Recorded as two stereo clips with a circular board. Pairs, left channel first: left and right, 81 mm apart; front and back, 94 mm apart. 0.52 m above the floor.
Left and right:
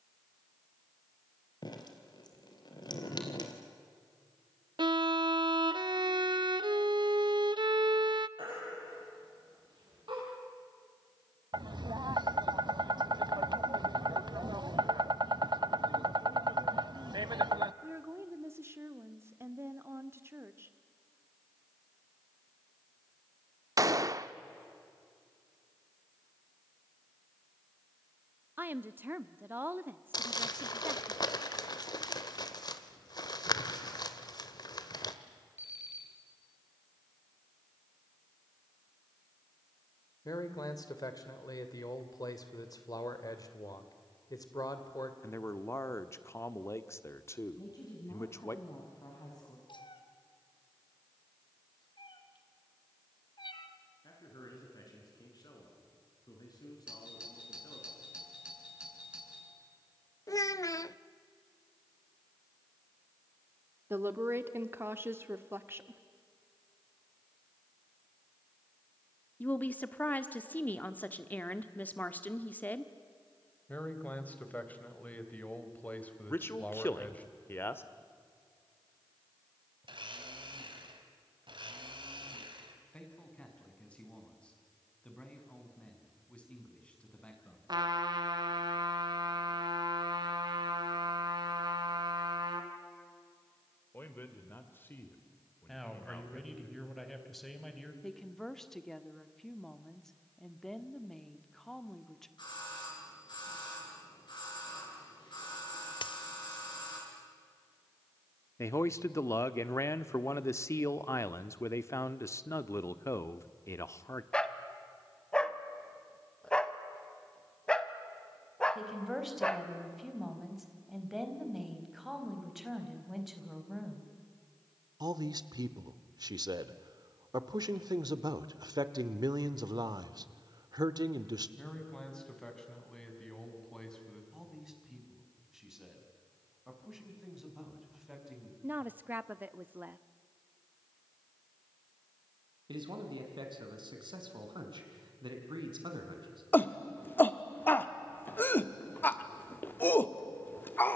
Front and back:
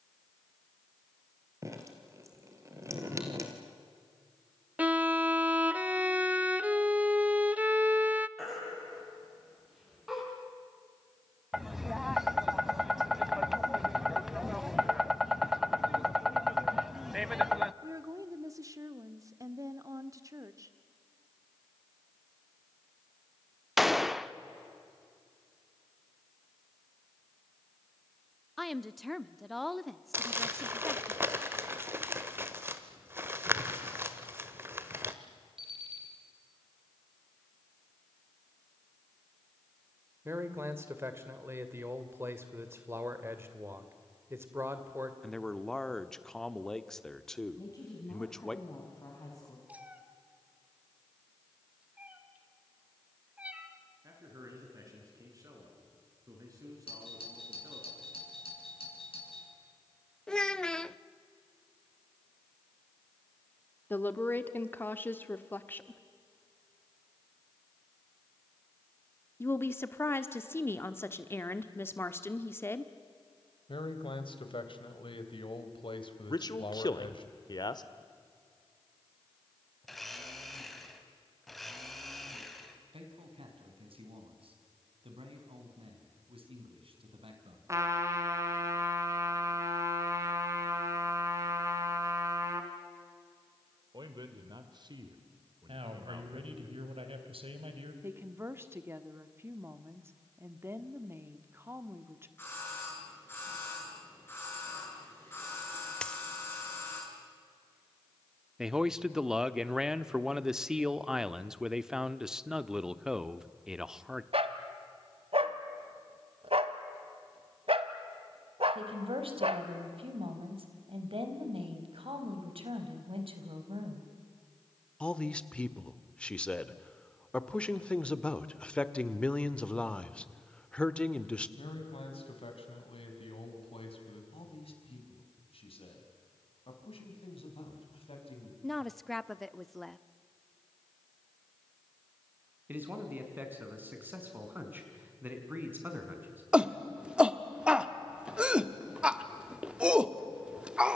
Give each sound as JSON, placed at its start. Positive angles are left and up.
{"t": 1.6, "sound": "dripping", "azimuth_deg": 120, "distance_m": 3.0}
{"t": 4.8, "sound": "a violin", "azimuth_deg": -105, "distance_m": 0.6}
{"t": 8.4, "sound": "a baby crying", "azimuth_deg": -90, "distance_m": 8.5}
{"t": 11.5, "sound": "tapping", "azimuth_deg": -95, "distance_m": 0.6}
{"t": 17.8, "sound": "a woman speaking", "azimuth_deg": -140, "distance_m": 1.3}
{"t": 23.8, "sound": "a gunshot", "azimuth_deg": -90, "distance_m": 0.7}
{"t": 28.6, "sound": "a woman speaking", "azimuth_deg": -90, "distance_m": 0.7}
{"t": 30.1, "sound": "crumpling", "azimuth_deg": 115, "distance_m": 1.5}
{"t": 35.6, "sound": "an alarm clock", "azimuth_deg": -155, "distance_m": 6.5}
{"t": 40.2, "sound": "a man speaking", "azimuth_deg": 120, "distance_m": 2.5}
{"t": 45.2, "sound": "a man speaking", "azimuth_deg": 80, "distance_m": 1.1}
{"t": 47.6, "sound": "a woman speaking", "azimuth_deg": 50, "distance_m": 4.5}
{"t": 49.7, "sound": "a cat meowing", "azimuth_deg": 105, "distance_m": 1.8}
{"t": 54.0, "sound": "a man speaking", "azimuth_deg": 130, "distance_m": 7.0}
{"t": 56.9, "sound": "a doorbell", "azimuth_deg": -10, "distance_m": 7.0}
{"t": 60.3, "sound": "a child speaking", "azimuth_deg": 80, "distance_m": 0.6}
{"t": 63.9, "sound": "a woman speaking", "azimuth_deg": -55, "distance_m": 1.3}
{"t": 69.4, "sound": "a woman speaking", "azimuth_deg": 40, "distance_m": 1.3}
{"t": 73.7, "sound": "a man speaking", "azimuth_deg": 20, "distance_m": 2.5}
{"t": 76.3, "sound": "a man speaking", "azimuth_deg": 35, "distance_m": 1.4}
{"t": 79.8, "sound": "a blender", "azimuth_deg": -90, "distance_m": 3.0}
{"t": 82.9, "sound": "a man speaking", "azimuth_deg": 165, "distance_m": 5.0}
{"t": 87.7, "sound": "a trumpet", "azimuth_deg": -120, "distance_m": 2.5}
{"t": 93.9, "sound": "a man speaking", "azimuth_deg": 150, "distance_m": 1.9}
{"t": 95.7, "sound": "a man speaking", "azimuth_deg": 180, "distance_m": 3.5}
{"t": 98.0, "sound": "a woman speaking", "azimuth_deg": 170, "distance_m": 1.3}
{"t": 102.4, "sound": "a doorbell", "azimuth_deg": 65, "distance_m": 9.0}
{"t": 106.0, "sound": "a dropped coin", "azimuth_deg": 80, "distance_m": 0.6}
{"t": 108.6, "sound": "a man speaking", "azimuth_deg": 100, "distance_m": 0.9}
{"t": 114.3, "sound": "a dog barking", "azimuth_deg": 170, "distance_m": 1.4}
{"t": 118.8, "sound": "a woman speaking", "azimuth_deg": -175, "distance_m": 3.5}
{"t": 125.0, "sound": "a man speaking", "azimuth_deg": -75, "distance_m": 1.2}
{"t": 131.6, "sound": "a man speaking", "azimuth_deg": 10, "distance_m": 4.5}
{"t": 134.3, "sound": "a man speaking", "azimuth_deg": -5, "distance_m": 5.0}
{"t": 138.6, "sound": "a woman speaking", "azimuth_deg": -85, "distance_m": 0.7}
{"t": 142.7, "sound": "a man speaking", "azimuth_deg": -110, "distance_m": 4.0}
{"t": 146.5, "sound": "a shout", "azimuth_deg": 115, "distance_m": 1.0}